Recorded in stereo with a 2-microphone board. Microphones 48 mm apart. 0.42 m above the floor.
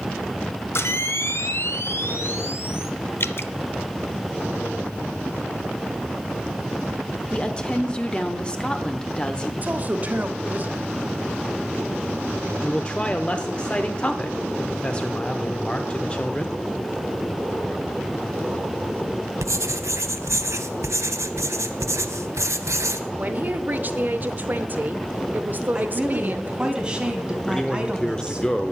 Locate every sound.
0.8 s a camera shutter: 60° left (ahead or behind), 1.0 m
3.2 s dripping: 55° left (ahead or behind), 0.6 m
7.3 s a woman speaking: 20° left (ahead or behind), 1.1 m
9.6 s a man speaking: 35° right (ahead or behind), 1.2 m
12.6 s a man speaking: 20° left (ahead or behind), 0.8 m
19.4 s writing: 85° right, 0.8 m
23.2 s a man speaking: 40° right (ahead or behind), 0.9 m
25.8 s a woman speaking: 20° right (ahead or behind), 2.5 m
27.5 s a man speaking: 15° left (ahead or behind), 0.8 m